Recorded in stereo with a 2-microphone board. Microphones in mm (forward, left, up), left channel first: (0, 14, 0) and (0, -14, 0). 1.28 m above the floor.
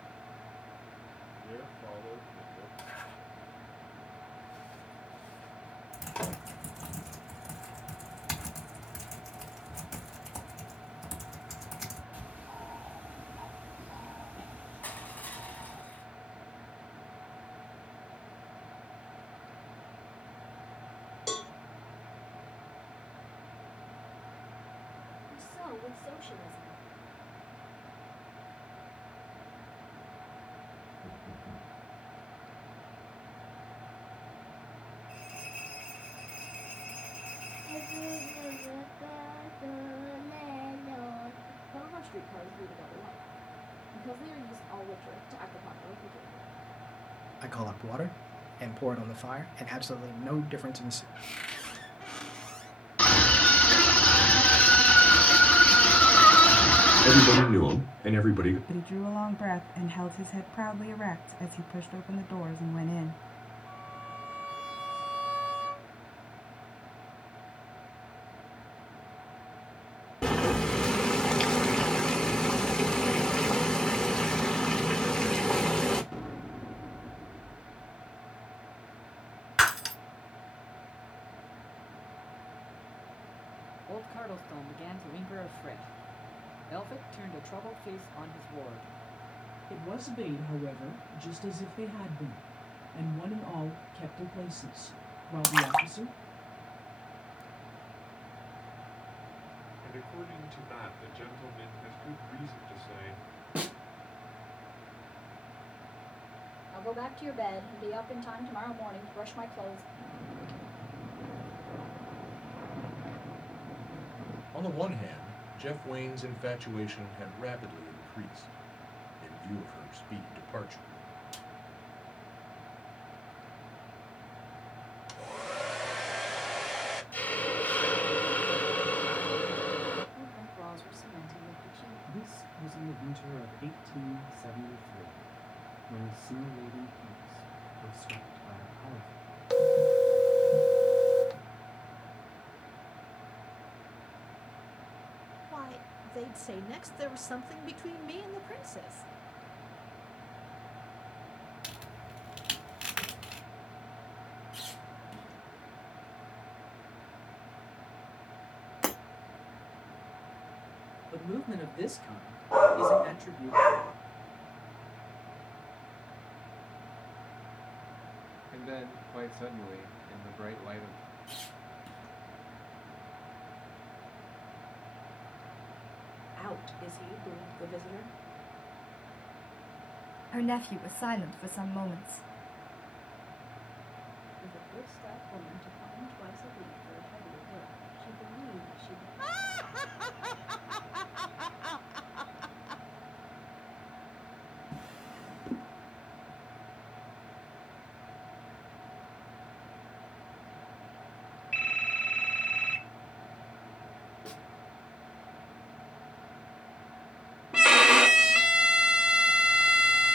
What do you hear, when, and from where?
1.4 s a man speaking: 5° left (ahead or behind), 0.8 m
2.8 s a zipper: 45° left (ahead or behind), 1.8 m
5.9 s typing on a keyboard: 5° right (ahead or behind), 2.5 m
12.1 s a bird: 75° right (ahead or behind), 1.5 m
14.8 s crushing: 75° left (ahead or behind), 0.9 m
21.3 s a cowbell: 5° left (ahead or behind), 1.3 m
25.3 s a woman speaking: 35° left (ahead or behind), 1.9 m
31.0 s knocking: 15° right (ahead or behind), 1.2 m
35.1 s a bell: 50° right (ahead or behind), 1.7 m
37.7 s singing: 75° right (ahead or behind), 0.9 m
41.7 s a woman speaking: 15° right (ahead or behind), 1.6 m
47.4 s a man speaking: centre (ahead or behind), 0.9 m
51.1 s a cupboard door: 25° left (ahead or behind), 0.6 m
53.0 s a scream: 60° left (ahead or behind), 1.8 m
57.0 s a man speaking: 20° left (ahead or behind), 2.5 m
58.7 s a woman speaking: 65° left (ahead or behind), 0.7 m
63.7 s a violin: 60° right (ahead or behind), 1.8 m
70.2 s boiling: 20° left (ahead or behind), 0.9 m
76.1 s an explosion: 10° right (ahead or behind), 1.1 m
79.6 s breaking glass: 10° right (ahead or behind), 1.3 m
83.9 s a man speaking: 40° left (ahead or behind), 0.7 m
89.7 s a woman speaking: 30° right (ahead or behind), 1.5 m
95.4 s a splash: centre (ahead or behind), 0.5 m
99.8 s a man speaking: 10° left (ahead or behind), 2.5 m
103.5 s a snare drum: 55° right (ahead or behind), 1.5 m
106.7 s a woman speaking: 30° left (ahead or behind), 2 m
109.9 s snoring: 60° right (ahead or behind), 0.9 m
114.5 s a man speaking: 5° left (ahead or behind), 1.4 m
121.3 s a snare drum: 10° right (ahead or behind), 1.8 m
125.1 s a hair dryer: 10° right (ahead or behind), 1.0 m
127.1 s a hiss: 75° left (ahead or behind), 0.6 m
130.2 s a woman speaking: 15° left (ahead or behind), 2.5 m
132.1 s a man speaking: 20° right (ahead or behind), 1.3 m
138.1 s a finger snap: 10° right (ahead or behind), 1.9 m
139.5 s a phone ringing: 15° right (ahead or behind), 0.8 m
145.5 s a woman speaking: 15° right (ahead or behind), 0.7 m
151.6 s a crack: 35° right (ahead or behind), 1.1 m
154.5 s a squeak: 15° right (ahead or behind), 0.7 m
158.8 s breaking glass: centre (ahead or behind), 0.9 m
161.1 s a man speaking: centre (ahead or behind), 1.7 m
162.5 s a shout: 35° left (ahead or behind), 0.9 m
168.5 s a man speaking: 45° right (ahead or behind), 1.0 m
171.3 s a squeak: 15° left (ahead or behind), 0.9 m
176.4 s a woman speaking: 35° left (ahead or behind), 1.5 m
180.3 s a woman speaking: 80° left, 0.8 m
184.4 s a woman speaking: 20° left (ahead or behind), 2 m
189.2 s laughter: 30° left (ahead or behind), 0.5 m
194.7 s a drawer: 25° right (ahead or behind), 0.6 m
201.5 s a phone ringing: 35° left (ahead or behind), 2 m
204.2 s a snare drum: 35° left (ahead or behind), 1.1 m
207.5 s a violin: 30° right (ahead or behind), 0.6 m